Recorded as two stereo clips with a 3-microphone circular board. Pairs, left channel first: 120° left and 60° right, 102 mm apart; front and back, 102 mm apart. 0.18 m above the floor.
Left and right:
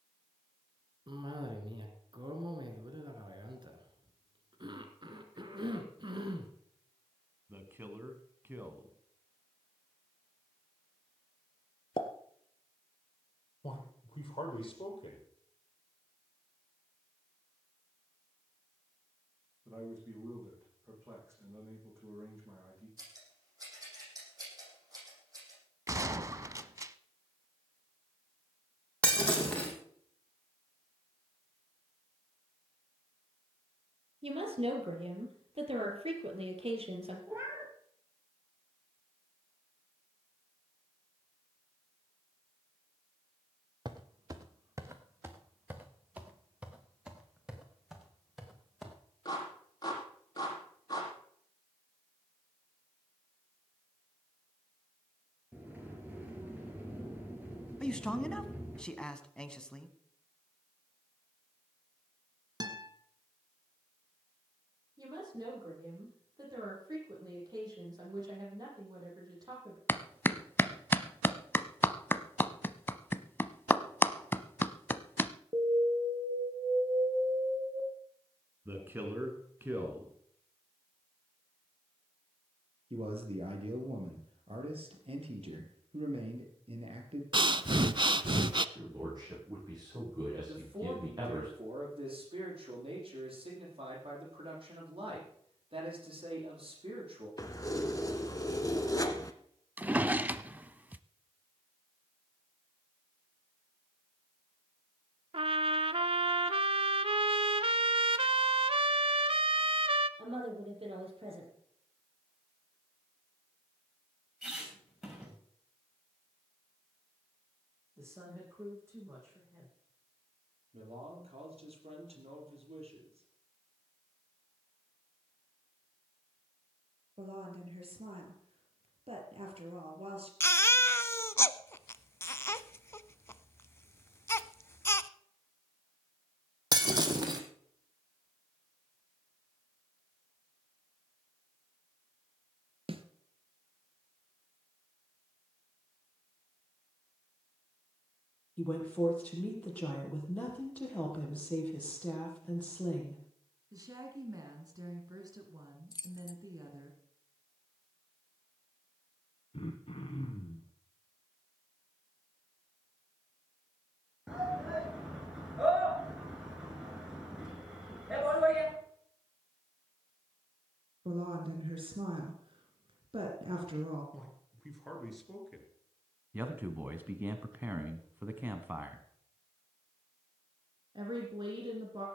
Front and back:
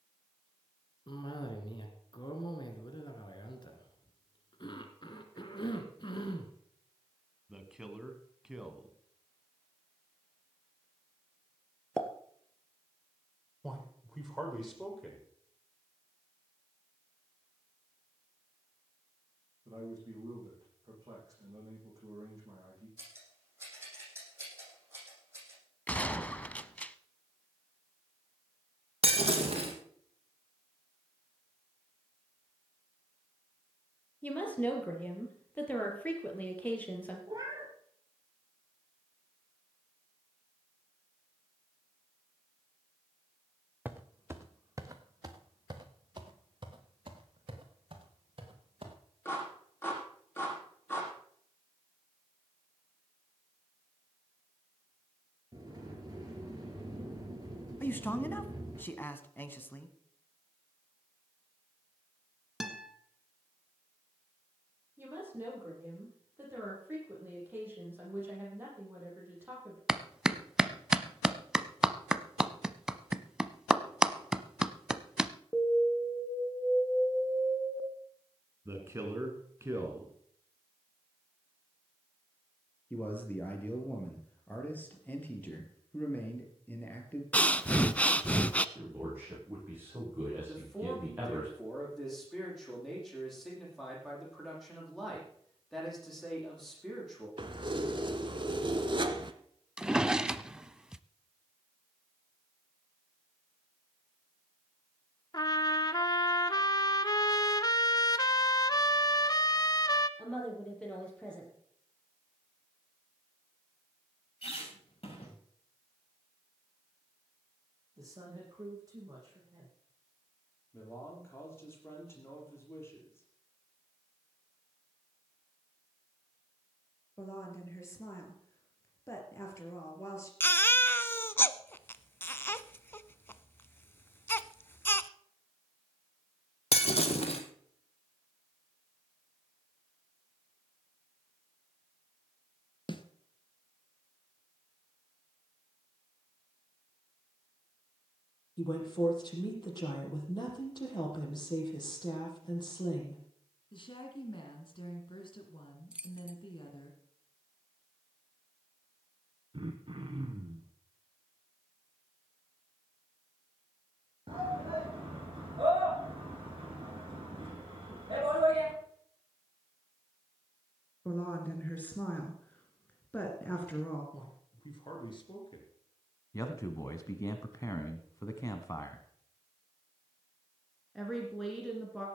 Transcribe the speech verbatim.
Madre mía, cómo me duele la garganta. The killer killed. What? We've hardly spoken. But I was bewildered, perplexed, and unable to arrange my ideas. You must know, Graham, that there are frequently occasions of... Are you strong enough? She asked anxiously. You must know, Graham, that there are frequently occasions on which I have nothing whatever to talk about. The killer killed. He was the ideal woman, artist and teacher, who remained inactive. Your lordship would be so good as to give me ever. The form, therefore, of this spiritual nature is signified by the production of light, that is to say, of spiritual. A mother would have been always present. The son had proved too much for him. Milan caused his friend to know of his wishes. Milan and her smile. But after all, while she... He went forth to meet the giant with nothing to help him save his staff and sling. The shaggy man staring first at one and then at the other. Roland and her smile. But after all... Well, we've hardly spoken. The other two boys began preparing for the campfire. Every blade in the box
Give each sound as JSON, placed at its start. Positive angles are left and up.
{"t": 1.1, "sound": "a cough", "azimuth_deg": -30, "distance_m": 2.5}
{"t": 7.5, "sound": "a man speaking", "azimuth_deg": -100, "distance_m": 1.8}
{"t": 12.0, "sound": "a pop", "azimuth_deg": 85, "distance_m": 1.8}
{"t": 13.6, "sound": "a man speaking", "azimuth_deg": 85, "distance_m": 5.5}
{"t": 19.6, "sound": "a man speaking", "azimuth_deg": -125, "distance_m": 9.5}
{"t": 23.0, "sound": "scissors", "azimuth_deg": -115, "distance_m": 7.5}
{"t": 25.9, "sound": "a gunshot", "azimuth_deg": -60, "distance_m": 0.7}
{"t": 29.0, "sound": "breaking glass", "azimuth_deg": -160, "distance_m": 3.5}
{"t": 34.2, "sound": "a woman speaking", "azimuth_deg": -75, "distance_m": 4.0}
{"t": 37.3, "sound": "a cat meowing", "azimuth_deg": -125, "distance_m": 3.0}
{"t": 43.9, "sound": "footsteps", "azimuth_deg": -105, "distance_m": 1.8}
{"t": 49.2, "sound": "a clap", "azimuth_deg": 70, "distance_m": 5.5}
{"t": 55.5, "sound": "a sliding door", "azimuth_deg": -130, "distance_m": 4.5}
{"t": 57.8, "sound": "a man speaking", "azimuth_deg": 45, "distance_m": 1.4}
{"t": 62.6, "sound": "a guitar", "azimuth_deg": -95, "distance_m": 2.0}
{"t": 65.0, "sound": "a woman speaking", "azimuth_deg": -110, "distance_m": 8.5}
{"t": 69.9, "sound": "a clap", "azimuth_deg": 110, "distance_m": 0.8}
{"t": 75.5, "sound": "an alarm", "azimuth_deg": -75, "distance_m": 1.5}
{"t": 78.7, "sound": "a man speaking", "azimuth_deg": -125, "distance_m": 2.5}
{"t": 82.9, "sound": "a man speaking", "azimuth_deg": -70, "distance_m": 4.0}
{"t": 87.3, "sound": "breathing", "azimuth_deg": -75, "distance_m": 0.6}
{"t": 88.8, "sound": "a man speaking", "azimuth_deg": -110, "distance_m": 8.5}
{"t": 90.5, "sound": "a man speaking", "azimuth_deg": -90, "distance_m": 8.0}
{"t": 97.4, "sound": "keys jangling", "azimuth_deg": 165, "distance_m": 1.4}
{"t": 99.8, "sound": "a drawer", "azimuth_deg": -105, "distance_m": 0.6}
{"t": 105.3, "sound": "a trumpet", "azimuth_deg": -50, "distance_m": 0.7}
{"t": 110.2, "sound": "a woman speaking", "azimuth_deg": -80, "distance_m": 5.5}
{"t": 114.4, "sound": "a squeak", "azimuth_deg": 25, "distance_m": 7.0}
{"t": 118.0, "sound": "a woman speaking", "azimuth_deg": -125, "distance_m": 9.5}
{"t": 120.7, "sound": "a man speaking", "azimuth_deg": -65, "distance_m": 5.5}
{"t": 127.2, "sound": "a woman speaking", "azimuth_deg": -60, "distance_m": 4.0}
{"t": 130.4, "sound": "a baby crying", "azimuth_deg": 60, "distance_m": 0.5}
{"t": 136.7, "sound": "breaking glass", "azimuth_deg": -10, "distance_m": 1.8}
{"t": 142.9, "sound": "a snare drum", "azimuth_deg": -35, "distance_m": 1.0}
{"t": 148.6, "sound": "a woman speaking", "azimuth_deg": 45, "distance_m": 5.5}
{"t": 153.7, "sound": "a woman speaking", "azimuth_deg": -15, "distance_m": 2.5}
{"t": 155.9, "sound": "keys jangling", "azimuth_deg": 110, "distance_m": 0.8}
{"t": 159.5, "sound": "throat clearing", "azimuth_deg": 145, "distance_m": 2.0}
{"t": 164.3, "sound": "a shout", "azimuth_deg": -145, "distance_m": 8.5}
{"t": 171.1, "sound": "a woman speaking", "azimuth_deg": -70, "distance_m": 2.0}
{"t": 174.1, "sound": "a man speaking", "azimuth_deg": 30, "distance_m": 3.5}
{"t": 176.3, "sound": "a man speaking", "azimuth_deg": -10, "distance_m": 1.3}
{"t": 180.9, "sound": "a woman speaking", "azimuth_deg": -90, "distance_m": 3.0}